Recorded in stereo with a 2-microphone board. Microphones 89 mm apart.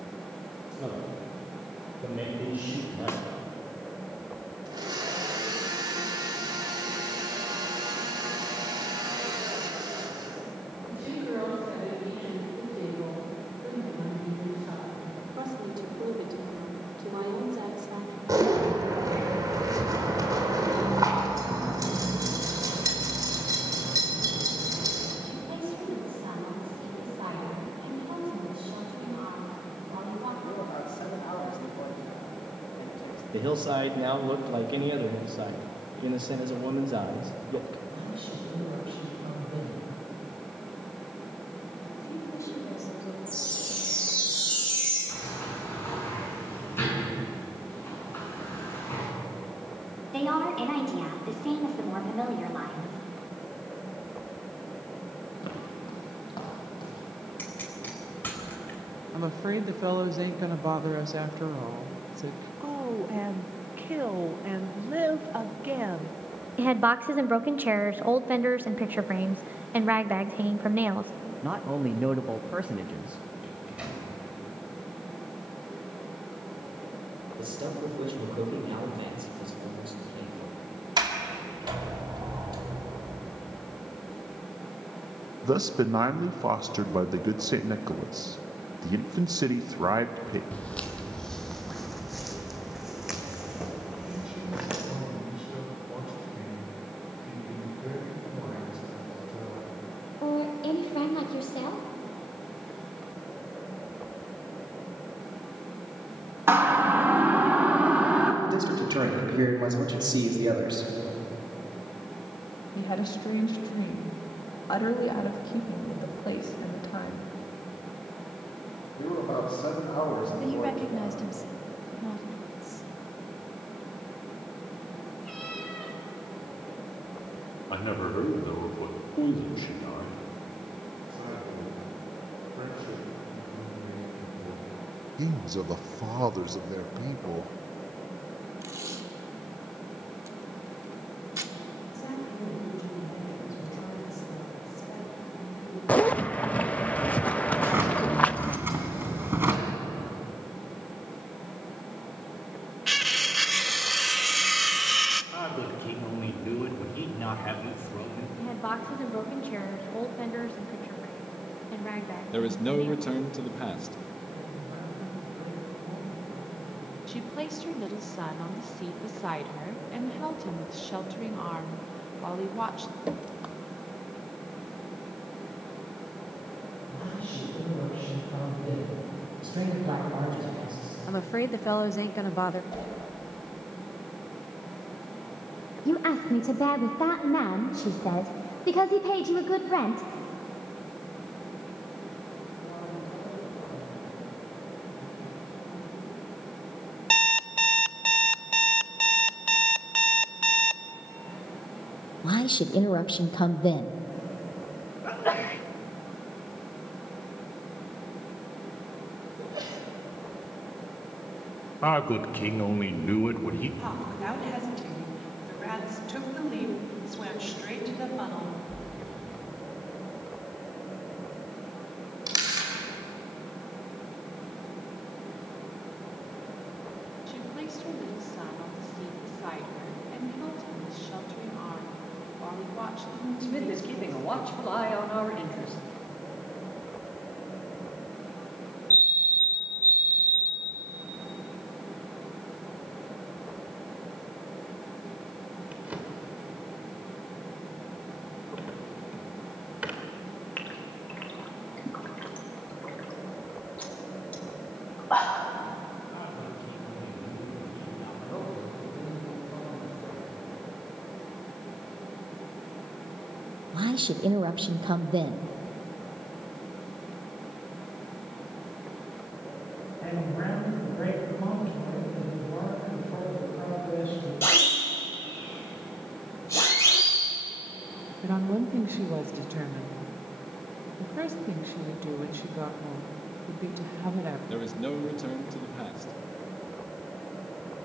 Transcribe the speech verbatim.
Connecting sheet metal. Two girls at a kitchen table, everyone in the shop. Trust me to prove it to him, to my own satisfaction. She plays with the sounds in the siren and tells me the sheltering armor while I walk. We were about seven hours before the The hillside now looked like any other hillside, innocent as a woman's eyes. Look. When she grew up, she found Benny. I think we should listen to this. They are, in idea, the same as the more familiar lines. I'm afraid the fellows ain't gonna bother us after all. Said, go and kill and live again. It had boxes and broken chairs, old fenders and picture frames, and rag bags hanging from nails. Not only notable personages. The stuff with which we're cooking now advances is almost painful. Thus benignly fostered by the good Saint Nicholas, the infant city thrived pig. Or any friend like yourself? The district attorney appeared as much at sea as the others. He had a strange dream, utterly out of keeping with the place and the time. We were about seven hours. But he recognized himself, not at once. I never heard, though, of what poison she died. Kings are the fathers of their people. Boxes and broken chairs, old fenders and picture frames, and rag bags. There is no return to the past. She placed her little son on the seat beside her and held him with sheltering arm while he watched. I'm afraid the fellows ain't gonna bother. You asked me to bear with that man, she said, because he paid you a good rent. Why should interruption come then? Our good king only knew it when he... Without hesitating, the rats took the leap, swam straight to the funnel. She placed her little son on the seat beside her and held him with sheltering arm while he watched them. Smith is keeping a watchful eye on our interests. Why should interruption come then? And around the great promontory that the water controlled the progress. But on one thing she was determined. The first thing she would do when she got home would be to have it out. There is no return to the past.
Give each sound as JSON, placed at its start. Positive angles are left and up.
{"t": 0.7, "sound": "a man speaking", "side_deg": -10, "distance_m": 3.0}
{"t": 3.1, "sound": "a snare drum", "side_deg": 30, "distance_m": 2.0}
{"t": 4.7, "sound": "a blender", "side_deg": -60, "distance_m": 2.5}
{"t": 10.8, "sound": "a woman speaking", "side_deg": -20, "distance_m": 5.5}
{"t": 15.4, "sound": "a woman speaking", "side_deg": -55, "distance_m": 4.0}
{"t": 18.3, "sound": "a zipper", "side_deg": -45, "distance_m": 4.5}
{"t": 25.2, "sound": "a woman speaking", "side_deg": -85, "distance_m": 9.5}
{"t": 30.4, "sound": "a man speaking", "side_deg": 70, "distance_m": 3.5}
{"t": 33.3, "sound": "a man speaking", "side_deg": -60, "distance_m": 1.9}
{"t": 37.9, "sound": "a woman speaking", "side_deg": -80, "distance_m": 7.5}
{"t": 42.0, "sound": "a woman speaking", "side_deg": 35, "distance_m": 4.5}
{"t": 43.3, "sound": "a chime", "side_deg": 10, "distance_m": 9.5}
{"t": 45.1, "sound": "a sliding door", "side_deg": 25, "distance_m": 8.5}
{"t": 50.1, "sound": "a woman speaking", "side_deg": 0, "distance_m": 3.0}
{"t": 55.4, "sound": "footsteps", "side_deg": 55, "distance_m": 7.0}
{"t": 57.4, "sound": "a pop", "side_deg": 20, "distance_m": 3.5}
{"t": 59.1, "sound": "a woman speaking", "side_deg": -45, "distance_m": 0.9}
{"t": 62.6, "sound": "a woman speaking", "side_deg": -20, "distance_m": 0.9}
{"t": 66.6, "sound": "a woman speaking", "side_deg": -20, "distance_m": 0.7}
{"t": 71.4, "sound": "a man speaking", "side_deg": -15, "distance_m": 0.6}
{"t": 73.4, "sound": "a microwave", "side_deg": -15, "distance_m": 6.0}
{"t": 77.4, "sound": "a man speaking", "side_deg": -85, "distance_m": 5.0}
{"t": 81.0, "sound": "a sliding door", "side_deg": -55, "distance_m": 2.5}
{"t": 85.4, "sound": "a man speaking", "side_deg": -45, "distance_m": 0.8}
{"t": 90.5, "sound": "footsteps", "side_deg": 15, "distance_m": 1.8}
{"t": 94.1, "sound": "a man speaking", "side_deg": -10, "distance_m": 4.0}
{"t": 100.2, "sound": "a woman speaking", "side_deg": 80, "distance_m": 3.5}
{"t": 106.5, "sound": "a siren", "side_deg": -30, "distance_m": 2.0}
{"t": 108.4, "sound": "a man speaking", "side_deg": -55, "distance_m": 3.5}
{"t": 112.8, "sound": "a woman speaking", "side_deg": 55, "distance_m": 2.0}
{"t": 119.0, "sound": "a man speaking", "side_deg": 75, "distance_m": 4.0}
{"t": 120.4, "sound": "a woman speaking", "side_deg": 0, "distance_m": 1.6}
{"t": 125.2, "sound": "a cat meowing", "side_deg": 5, "distance_m": 5.0}
{"t": 127.7, "sound": "a man speaking", "side_deg": 75, "distance_m": 2.5}
{"t": 131.1, "sound": "a man speaking", "side_deg": -80, "distance_m": 4.5}
{"t": 135.2, "sound": "a man speaking", "side_deg": -45, "distance_m": 0.7}
{"t": 138.6, "sound": "tape being pulled", "side_deg": -35, "distance_m": 1.4}
{"t": 141.9, "sound": "a woman speaking", "side_deg": 40, "distance_m": 7.0}
{"t": 145.9, "sound": "a zipper", "side_deg": 15, "distance_m": 0.6}
{"t": 147.6, "sound": "a drawer", "side_deg": -25, "distance_m": 2.5}
{"t": 152.9, "sound": "cutlery clinking", "side_deg": 0, "distance_m": 0.7}
{"t": 155.3, "sound": "a man speaking", "side_deg": 25, "distance_m": 2.5}
{"t": 158.4, "sound": "a woman speaking", "side_deg": 20, "distance_m": 2.0}
{"t": 162.3, "sound": "a man speaking", "side_deg": 10, "distance_m": 1.2}
{"t": 164.3, "sound": "a man speaking", "side_deg": -80, "distance_m": 7.5}
{"t": 167.1, "sound": "a woman speaking", "side_deg": 5, "distance_m": 1.5}
{"t": 173.1, "sound": "dripping", "side_deg": -15, "distance_m": 0.7}
{"t": 176.9, "sound": "a woman speaking", "side_deg": 15, "distance_m": 9.0}
{"t": 179.4, "sound": "a man speaking", "side_deg": -65, "distance_m": 6.5}
{"t": 181.1, "sound": "a woman speaking", "side_deg": 35, "distance_m": 0.6}
{"t": 182.7, "sound": "a whoosh", "side_deg": 50, "distance_m": 9.5}
{"t": 185.8, "sound": "a woman speaking", "side_deg": 45, "distance_m": 0.8}
{"t": 192.5, "sound": "a woman speaking", "side_deg": 65, "distance_m": 7.5}
{"t": 197.1, "sound": "an alarm clock", "side_deg": 10, "distance_m": 0.5}
{"t": 202.2, "sound": "a woman speaking", "side_deg": 60, "distance_m": 1.0}
{"t": 205.0, "sound": "a sneeze", "side_deg": 25, "distance_m": 1.2}
{"t": 209.4, "sound": "a sneeze", "side_deg": -50, "distance_m": 5.0}
{"t": 211.8, "sound": "a man speaking", "side_deg": 20, "distance_m": 1.5}
{"t": 213.8, "sound": "a woman speaking", "side_deg": 0, "distance_m": 6.5}
{"t": 218.7, "sound": "a splash", "side_deg": -45, "distance_m": 9.0}
{"t": 222.3, "sound": "a camera shutter", "side_deg": -50, "distance_m": 5.0}
{"t": 227.3, "sound": "a woman speaking", "side_deg": 0, "distance_m": 3.5}
{"t": 233.4, "sound": "a man speaking", "side_deg": 15, "distance_m": 2.5}
{"t": 238.9, "sound": "a fire alarm", "side_deg": -40, "distance_m": 6.0}
{"t": 245.7, "sound": "a drawer", "side_deg": -20, "distance_m": 2.5}
{"t": 250.6, "sound": "a gasp", "side_deg": 15, "distance_m": 3.0}
{"t": 256.1, "sound": "a man speaking", "side_deg": 40, "distance_m": 7.0}
{"t": 258.2, "sound": "a man speaking", "side_deg": 15, "distance_m": 5.0}
{"t": 263.7, "sound": "a woman speaking", "side_deg": -70, "distance_m": 1.0}
{"t": 270.0, "sound": "a man speaking", "side_deg": 20, "distance_m": 9.5}
{"t": 274.4, "sound": "a siren", "side_deg": 25, "distance_m": 9.5}
{"t": 278.2, "sound": "a woman speaking", "side_deg": -25, "distance_m": 1.7}
{"t": 284.5, "sound": "a man speaking", "side_deg": 5, "distance_m": 1.6}